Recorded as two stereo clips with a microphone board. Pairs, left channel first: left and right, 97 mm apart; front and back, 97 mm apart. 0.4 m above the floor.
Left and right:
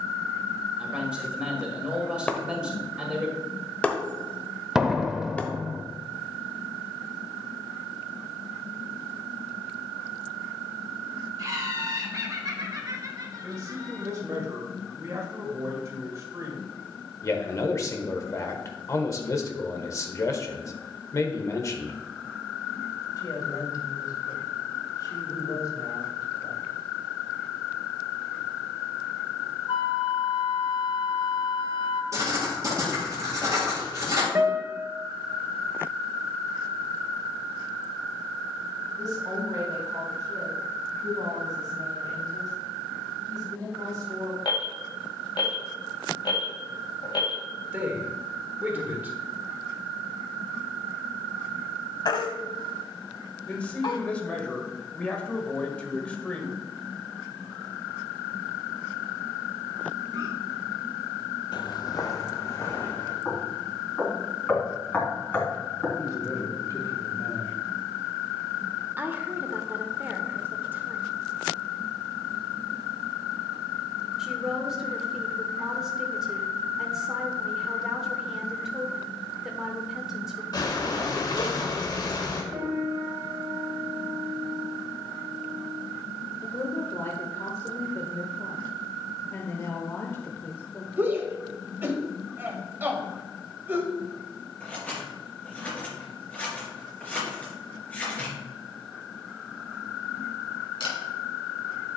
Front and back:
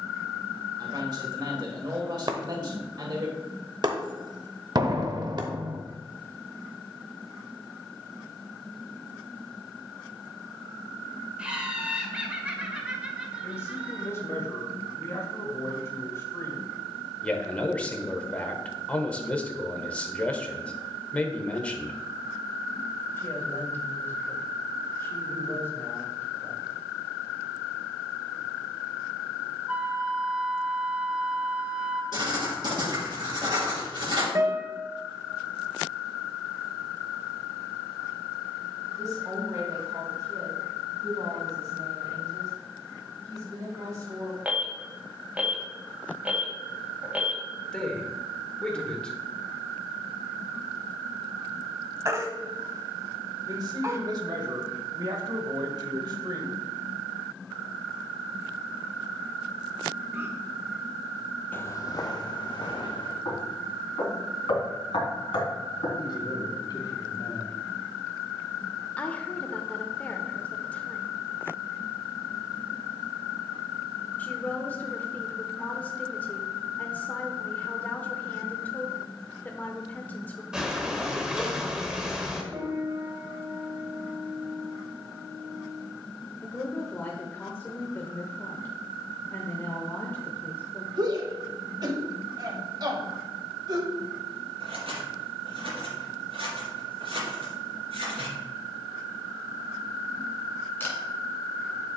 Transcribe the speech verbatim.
Apparently demanded an all-Russian convention, and they In seeking this measure, we have to avoid two extremes. Yet another singular fact, almost mystical in its suggestions, may be mentioned. She had led him to his grave. She who was now dead. This hombre they call the kid, Goodall is his name, ain't it? He's been in my store. Dave, wait a bit. In seeking this measure, we have to avoid two extremes. I heard about that affair of hers at the time. She rose to her feet with modest dignity and silently held out her hand in token that my repentance required. A glimmer of light had constantly been near front, and they now arrived at the place quickly.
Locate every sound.
0.8 s a man speaking: 165° right, 1.8 m
2.3 s breaking glass: 160° left, 0.9 m
4.8 s a door slam: 175° right, 0.8 m
11.4 s laughter: 105° right, 1.5 m
13.4 s a man speaking: 50° right, 1.7 m
17.2 s a man speaking: 70° left, 1.1 m
23.2 s a man speaking: 60° left, 2 m
29.7 s a flute: 105° left, 1.3 m
32.1 s writing: 145° right, 3.5 m
34.4 s a guitar: 140° right, 1.2 m
38.9 s a woman speaking: 130° right, 2.5 m
44.5 s an alarm: 105° left, 1.8 m
47.7 s a man speaking: 60° right, 1.3 m
52.0 s a baby crying: 125° left, 0.9 m
53.5 s a man speaking: 160° left, 1.4 m
60.1 s a cough: 120° right, 2.5 m
61.5 s footsteps: 70° left, 0.7 m; by 63.1 s 35° left, 2.5 m
63.2 s knocking: 20° left, 2.5 m
66.0 s a man speaking: 35° left, 2.5 m
69.0 s a woman speaking: 55° right, 0.9 m
74.2 s a woman speaking: 15° right, 0.9 m
80.5 s breathing: 100° left, 1.4 m
82.5 s a piano: 140° right, 1.6 m
86.4 s a woman speaking: 50° left, 0.9 m
91.0 s a shout: 150° right, 1.6 m
94.6 s scissors: 165° left, 3 m
100.8 s a camera shutter: 70° left, 2 m